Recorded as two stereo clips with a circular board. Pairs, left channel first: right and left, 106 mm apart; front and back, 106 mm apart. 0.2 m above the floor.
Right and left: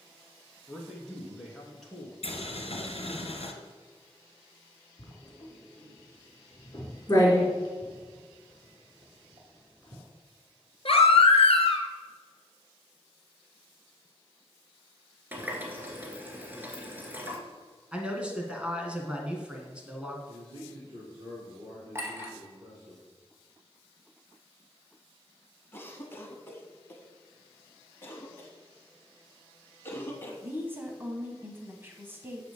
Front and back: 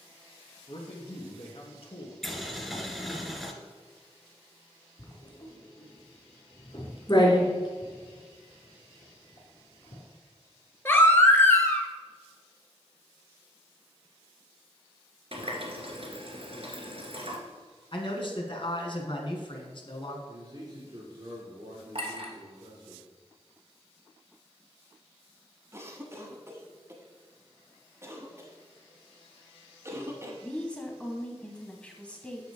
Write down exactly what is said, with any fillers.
First they do, they have a tool. Right. I noticed that the eyes of my new friends no longer. It's easy to observe the word that is impressive. These are only intellectual states.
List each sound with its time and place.
0.7 s a man speaking: straight ahead, 1.9 m
2.2 s boiling: 90° right, 1.2 m
5.0 s writing: 40° right, 3 m
10.8 s a baby crying: 70° right, 1.1 m
15.3 s a running tap: 160° left, 1.9 m
17.9 s a man speaking: 15° left, 1.7 m
20.3 s a man speaking: 135° left, 3 m
21.9 s a clink: 155° left, 2 m
25.7 s a cough: 140° right, 1.1 m
30.4 s a woman speaking: 65° left, 1.0 m